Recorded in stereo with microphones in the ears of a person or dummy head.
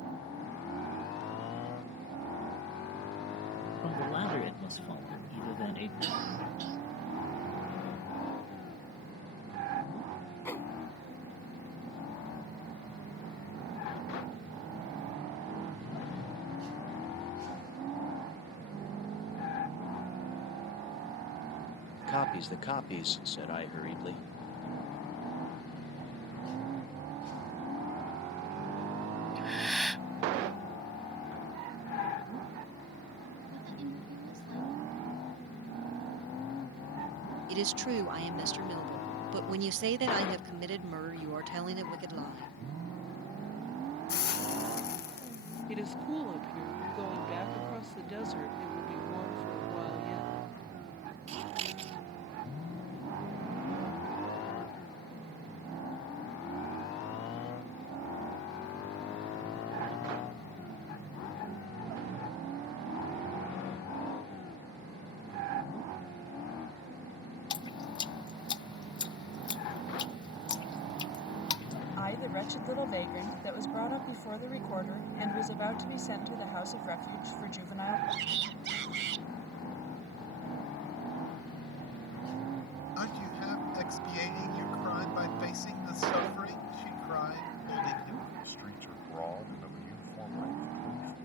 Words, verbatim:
From the latter it must follow, either that a Copies, the copies, said I hurriedly. It is true I am Mister Milburn, but when you say that I have committed murder, you are telling a wicked lie. It is cool up here, but going back across the desert, it will be warm for a while yet. The wretched little vagrant that was brought up before the recorder and was about to be sent to the House of Refuge for juvenile... Aren't you half expiating your crime by facing the suffering? She cried, holding him. The streets are broad and of a uniform length.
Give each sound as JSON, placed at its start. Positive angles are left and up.
{"t": 3.8, "sound": "a man speaking", "side_deg": 40}
{"t": 6.0, "sound": "a cough", "side_deg": -40}
{"t": 10.4, "sound": "a whoosh", "side_deg": 15}
{"t": 22.0, "sound": "a man speaking", "side_deg": 30}
{"t": 29.4, "sound": "breathing", "side_deg": 5}
{"t": 33.5, "sound": "a woman speaking", "side_deg": -70}
{"t": 37.5, "sound": "a woman speaking", "side_deg": -65}
{"t": 44.1, "sound": "a hiss", "side_deg": 50}
{"t": 45.7, "sound": "a woman speaking", "side_deg": 0}
{"t": 51.3, "sound": "scissors", "side_deg": -30}
{"t": 67.5, "sound": "dripping", "side_deg": 25}
{"t": 72.0, "sound": "a woman speaking", "side_deg": 20}
{"t": 78.1, "sound": "a shout", "side_deg": -60}
{"t": 83.0, "sound": "a man speaking", "side_deg": 70}
{"t": 88.4, "sound": "a man speaking", "side_deg": 15}